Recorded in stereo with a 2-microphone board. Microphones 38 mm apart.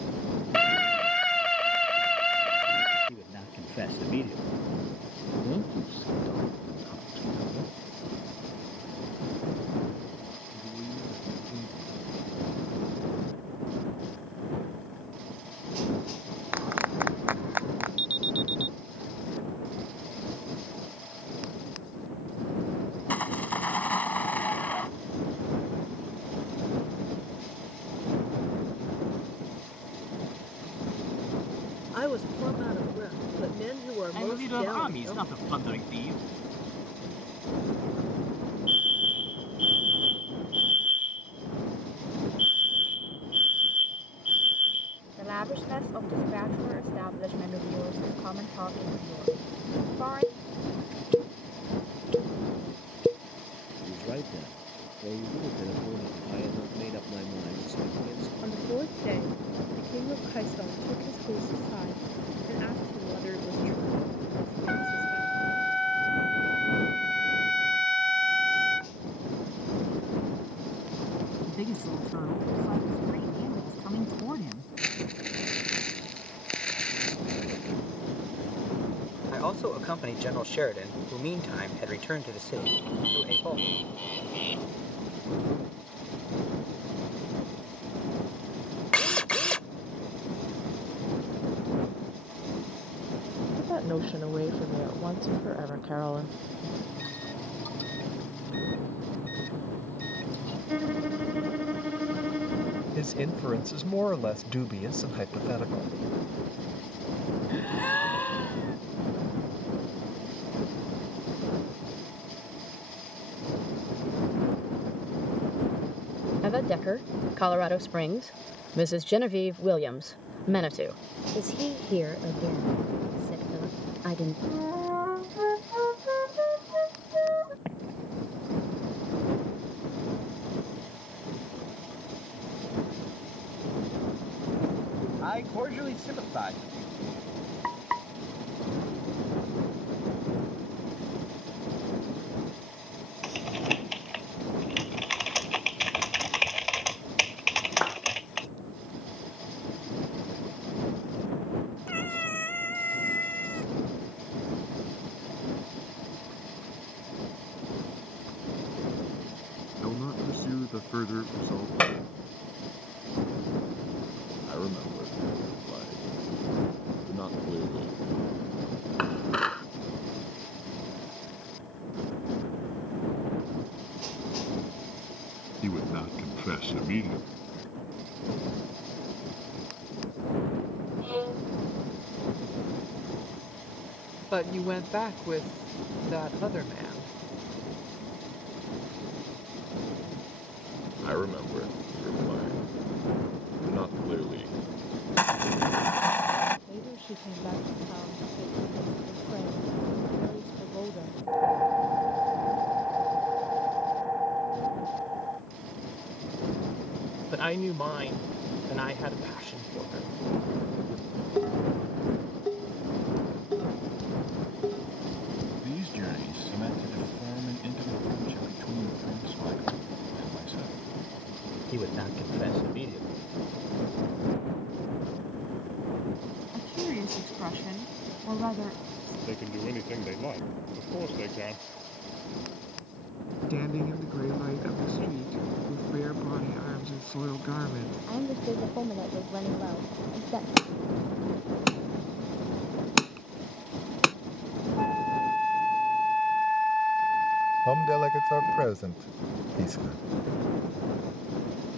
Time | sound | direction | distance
0.5 | a scream | 20° left (ahead or behind) | ?
3.1 | a man speaking | 55° left (ahead or behind) | ?
5.4 | a man speaking | 45° left (ahead or behind) | ?
10.5 | a man speaking | 55° left (ahead or behind) | ?
16.5 | a clap | 60° right (ahead or behind) | ?
18.0 | an alarm | 30° right (ahead or behind) | ?
23.1 | sawing | 50° left (ahead or behind) | ?
31.9 | a woman speaking | 10° left (ahead or behind) | ?
34.1 | a man speaking | 30° left (ahead or behind) | ?
38.7 | a fire alarm | 40° right (ahead or behind) | ?
45.2 | a woman speaking | 45° right (ahead or behind) | ?
49.3 | a pop | 35° right (ahead or behind) | ?
53.8 | a man speaking | 5° left (ahead or behind) | ?
58.4 | a woman speaking | 75° left (ahead or behind) | ?
64.7 | a trumpet | 15° left (ahead or behind) | ?
71.5 | a woman speaking | 70° left (ahead or behind) | ?
74.8 | crumpling | 25° left (ahead or behind) | ?
79.3 | a man speaking | 30° left (ahead or behind) | ?
82.6 | a bird | 50° left (ahead or behind) | ?
88.9 | a drill | 30° left (ahead or behind) | ?
93.6 | a woman speaking | 35° right (ahead or behind) | ?
96.8 | a microwave | 55° left (ahead or behind) | ?
100.7 | a violin | 45° right (ahead or behind) | ?
103.0 | a man speaking | 30° left (ahead or behind) | ?
107.5 | a gasp | 55° left (ahead or behind) | ?
116.4 | a woman speaking | 5° right (ahead or behind) | ?
121.3 | a woman speaking | 30° right (ahead or behind) | ?
124.5 | a flute | 65° right (ahead or behind) | ?
127.7 | an explosion | 55° right (ahead or behind) | ?
135.2 | a man speaking | 25° right (ahead or behind) | ?
137.6 | frying | 25° right (ahead or behind) | ?
143.2 | typing on a keyboard | 5° right (ahead or behind) | ?
147.8 | a clap | 5° left (ahead or behind) | ?
151.9 | a cat meowing | 60° left (ahead or behind) | ?
158.3 | writing | 60° left (ahead or behind) | ?
159.8 | a man speaking | 70° left (ahead or behind) | ?
161.8 | a clap | 35° left (ahead or behind) | ?
164.4 | a man speaking | 15° left (ahead or behind) | ?
169.0 | dishes clattering | 20° left (ahead or behind) | ?
175.6 | a man speaking | 30° left (ahead or behind) | ?
181.0 | a violin | 55° right (ahead or behind) | ?
184.2 | a woman speaking | 5° left (ahead or behind) | ?
191.0 | a man speaking | 5° right (ahead or behind) | ?
195.2 | sawing | 70° left (ahead or behind) | ?
196.7 | a woman speaking | 45° left (ahead or behind) | ?
201.3 | a whoosh | 50° right (ahead or behind) | ?
207.3 | a woman speaking | 10° left (ahead or behind) | ?
211.0 | dishes clattering | 25° right (ahead or behind) | ?
215.6 | a man speaking | 45° right (ahead or behind) | ?
219.7 | a splash | 40° left (ahead or behind) | ?
221.7 | a man speaking | 30° left (ahead or behind) | ?
226.5 | a woman speaking | 65° right (ahead or behind) | ?
229.3 | a man speaking | 35° left (ahead or behind) | ?
233.5 | a woman speaking | 40° left (ahead or behind) | ?
238.1 | a woman speaking | 30° right (ahead or behind) | ?
240.6 | an alarm | centre (ahead or behind) | ?
244.8 | a flute | centre (ahead or behind) | ?
247.7 | a man speaking | 10° right (ahead or behind) | ?